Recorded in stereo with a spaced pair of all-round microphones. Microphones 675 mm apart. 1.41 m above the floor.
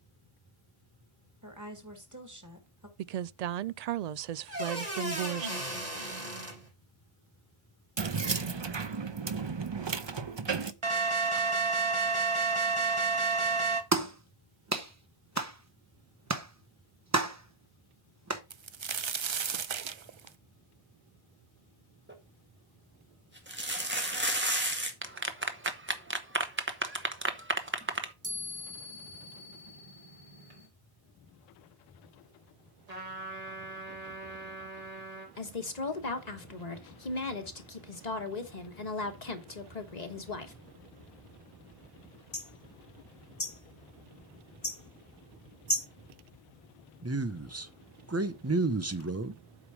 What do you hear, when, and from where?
1.4 s a woman speaking: 25° right (ahead or behind), 2.5 m
3.0 s a woman speaking: 70° right (ahead or behind), 0.5 m
4.5 s a squeak: 75° right (ahead or behind), 5.5 m
8.0 s keys jangling: 40° right (ahead or behind), 0.7 m
10.8 s an alarm: 45° right (ahead or behind), 1.0 m
13.9 s a clap: 25° right (ahead or behind), 0.9 m
18.5 s a crack: 45° right (ahead or behind), 0.6 m
22.1 s crumpling: 15° right (ahead or behind), 1.9 m
25.0 s a clap: 20° right (ahead or behind), 0.9 m
28.2 s a chime: 50° right (ahead or behind), 2 m
32.9 s a trumpet: 65° right (ahead or behind), 2 m
35.4 s a woman speaking: 75° left (ahead or behind), 1.4 m
42.3 s hammering: 60° left (ahead or behind), 1.6 m
47.0 s a man speaking: 25° right (ahead or behind), 0.8 m